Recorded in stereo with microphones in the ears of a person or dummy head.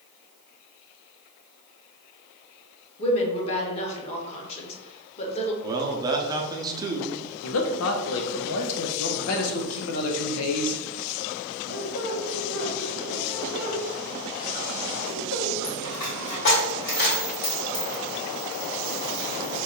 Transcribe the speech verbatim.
Women were bad enough in all conscience, but little... Well, that happens too. You look thoughtfully. Why does your Highness will keep another two days?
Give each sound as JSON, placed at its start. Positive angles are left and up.
{"t": 3.0, "sound": "a woman speaking", "side_deg": 35, "distance_m": 1.1}
{"t": 5.6, "sound": "a man speaking", "side_deg": -20, "distance_m": 0.7}
{"t": 7.4, "sound": "a man speaking", "side_deg": 70, "distance_m": 0.7}
{"t": 9.0, "sound": "a man speaking", "side_deg": 80, "distance_m": 0.8}
{"t": 11.7, "sound": "a squeak", "side_deg": 60, "distance_m": 1.0}
{"t": 15.6, "sound": "a dropped coin", "side_deg": 60, "distance_m": 2.0}